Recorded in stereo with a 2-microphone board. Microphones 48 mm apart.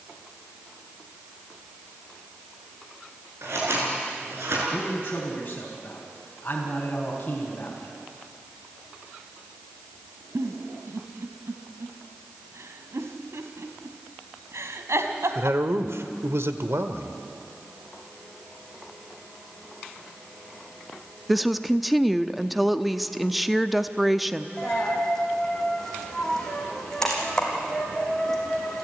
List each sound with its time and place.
3.4 s scissors: 65° right (ahead or behind), 7 m
4.7 s a man speaking: 30° left (ahead or behind), 4 m
10.3 s a giggle: 85° right, 1.7 m
15.3 s a man speaking: 70° right (ahead or behind), 1.5 m
21.3 s a woman speaking: centre (ahead or behind), 0.7 m
24.6 s a dropped coin: 10° left (ahead or behind), 4.5 m